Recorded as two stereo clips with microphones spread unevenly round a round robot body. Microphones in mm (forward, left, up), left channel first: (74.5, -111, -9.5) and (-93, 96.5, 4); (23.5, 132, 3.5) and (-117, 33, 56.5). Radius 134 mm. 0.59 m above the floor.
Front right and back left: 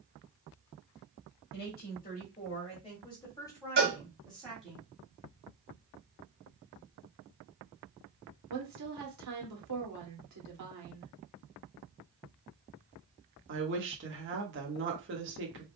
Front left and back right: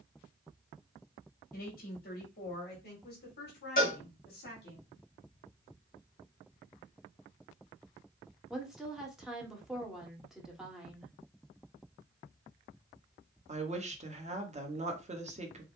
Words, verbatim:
In eighteen thirty-four, I think, was the first rioting, the sacking. One still has time before one to divine. I wish to have them, not for the sake of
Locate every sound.
1.5 s a woman speaking: straight ahead, 2.5 m; by 4.8 s 40° left, 3 m
3.8 s a cowbell: 75° left, 1.8 m
8.5 s a woman speaking: 115° left, 2.0 m
13.5 s a woman speaking: 160° left, 1.4 m